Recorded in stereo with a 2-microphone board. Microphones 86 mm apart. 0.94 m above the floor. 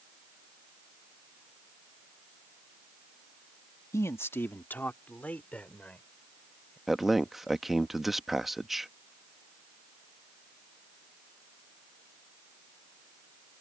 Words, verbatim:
He and Stephen talked late that night. At length I came to this passage.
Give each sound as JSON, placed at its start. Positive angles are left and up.
{"t": 3.9, "sound": "a man speaking", "side_deg": 35}
{"t": 6.9, "sound": "a man speaking", "side_deg": -5}